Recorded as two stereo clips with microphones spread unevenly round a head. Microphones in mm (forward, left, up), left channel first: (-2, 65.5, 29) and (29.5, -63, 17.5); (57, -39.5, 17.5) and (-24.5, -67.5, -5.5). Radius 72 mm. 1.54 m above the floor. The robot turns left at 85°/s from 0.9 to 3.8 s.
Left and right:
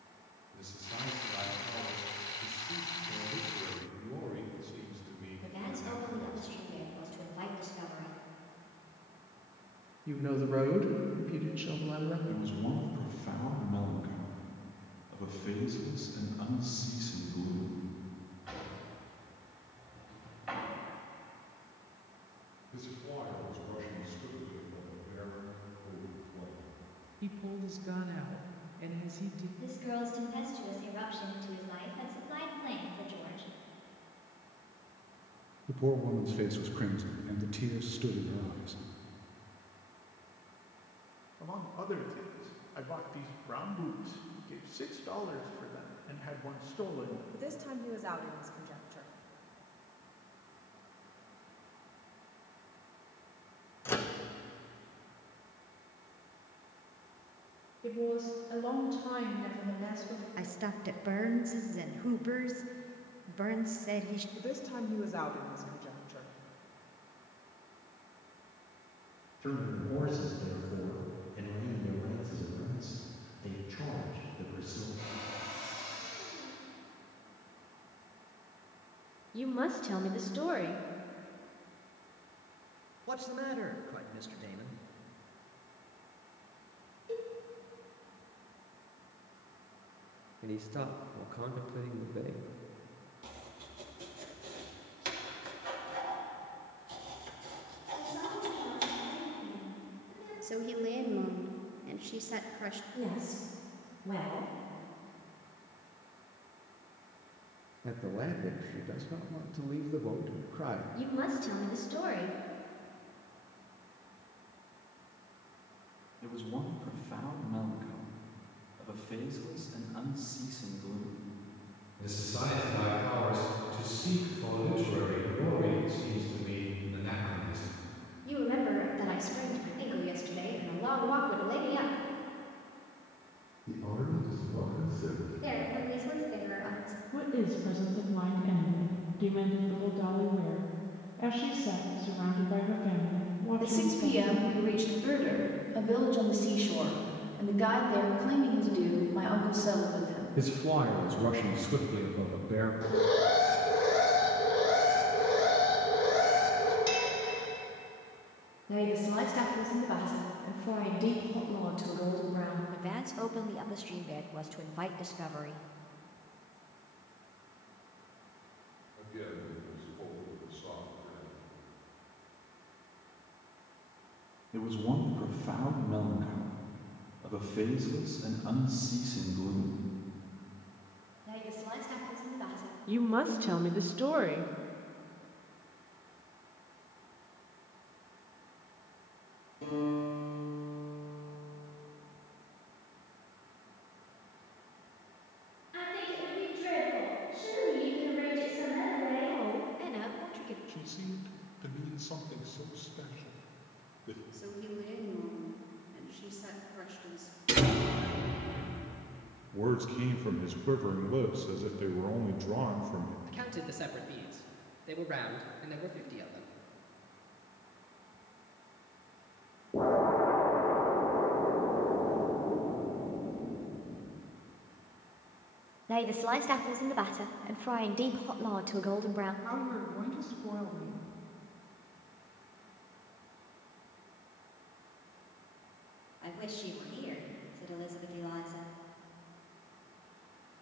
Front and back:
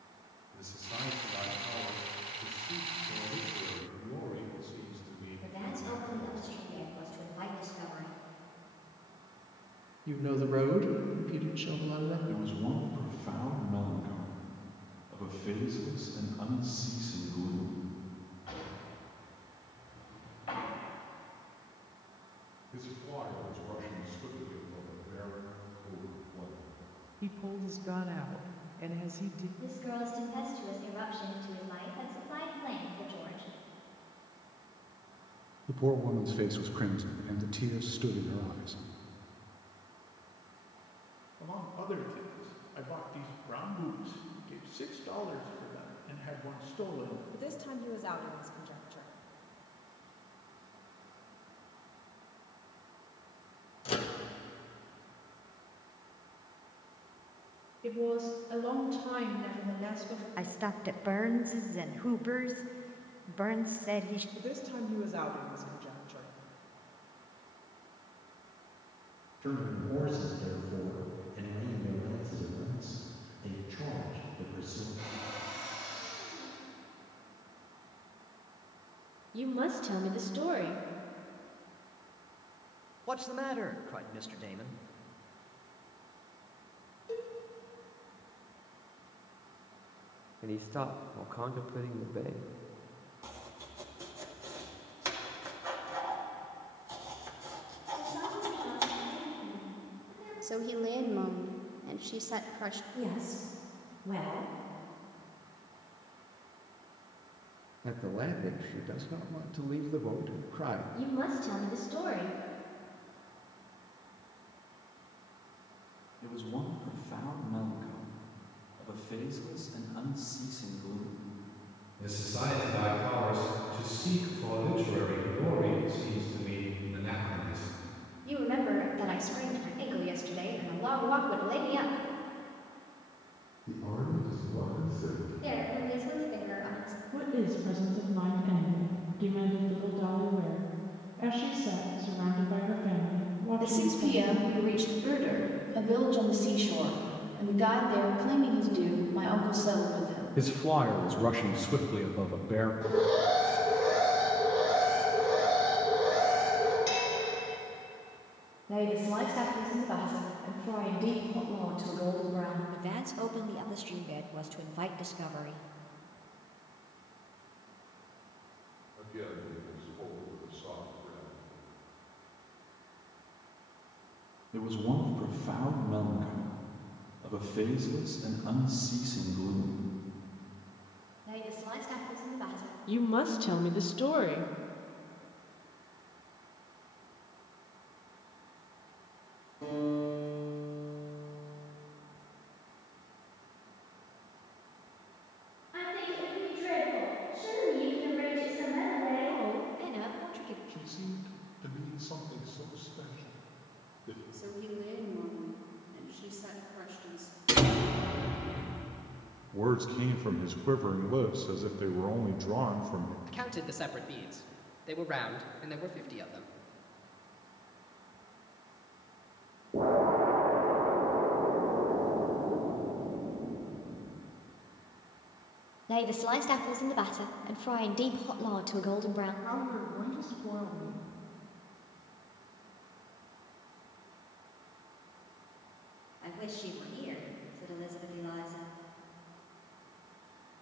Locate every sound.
0.5 s a man speaking: 105° right, 2.5 m; by 6.4 s 10° left, 2.5 m
5.4 s a woman speaking: 70° left, 3 m
10.1 s a woman speaking: 155° right, 1.2 m
12.3 s a man speaking: 110° left, 1.5 m
18.5 s a drawer: 15° left, 4 m
22.7 s a man speaking: 115° left, 3.5 m
27.2 s a woman speaking: 95° right, 0.8 m
29.6 s a woman speaking: 85° left, 3 m
35.7 s a man speaking: 125° right, 0.8 m
41.4 s a man speaking: 35° left, 0.8 m
47.3 s a woman speaking: 5° right, 0.8 m
53.9 s a microwave: 30° left, 0.6 m
57.8 s a woman speaking: 165° left, 1.9 m
60.4 s a woman speaking: 95° right, 0.6 m
64.3 s a woman speaking: 175° left, 0.9 m
69.4 s a man speaking: 155° left, 1.7 m
75.0 s a cupboard door: 140° left, 4 m
79.3 s a woman speaking: 175° right, 0.7 m
83.1 s a man speaking: 80° right, 0.7 m
87.1 s a cowbell: 25° right, 1.8 m
90.4 s a man speaking: 90° right, 0.6 m
93.2 s chopping: 100° right, 1.0 m
97.9 s a woman speaking: 145° left, 4.5 m
100.4 s a woman speaking: 115° right, 0.7 m
102.9 s a woman speaking: 135° left, 2.5 m
107.8 s a man speaking: 140° right, 0.6 m
111.0 s a woman speaking: 80° left, 1.4 m
116.2 s a man speaking: 20° left, 2 m
122.0 s a man speaking: 155° left, 4 m
128.2 s a woman speaking: 165° left, 3.5 m
133.7 s a man speaking: 60° left, 3.5 m
135.4 s a woman speaking: 35° left, 3.5 m
137.1 s a woman speaking: 160° left, 1.0 m
143.6 s a woman speaking: straight behind, 2 m
150.4 s a man speaking: 65° right, 0.8 m
152.8 s an alarm: 110° left, 1.5 m
156.9 s dishes clattering: 55° left, 4 m
158.7 s a woman speaking: 105° left, 0.9 m
162.7 s a woman speaking: 165° right, 0.7 m
169.0 s a man speaking: 150° left, 3.5 m
174.5 s a man speaking: 155° right, 1.0 m
181.3 s a woman speaking: 135° right, 2 m
182.9 s a woman speaking: straight ahead, 0.6 m
189.6 s a guitar: 75° left, 4.5 m
195.7 s a woman speaking: 90° left, 3 m
199.3 s a woman speaking: 170° right, 1.6 m
200.7 s a man speaking: 65° left, 1.1 m
204.3 s a woman speaking: 165° right, 2.5 m
207.5 s a door slam: 115° right, 2.5 m
209.5 s a man speaking: 125° right, 0.5 m
213.3 s a man speaking: 55° right, 0.8 m
219.7 s an explosion: 175° left, 0.6 m
225.9 s a woman speaking: straight ahead, 0.6 m
229.4 s a woman speaking: 15° left, 2 m
236.2 s a woman speaking: 55° left, 1.7 m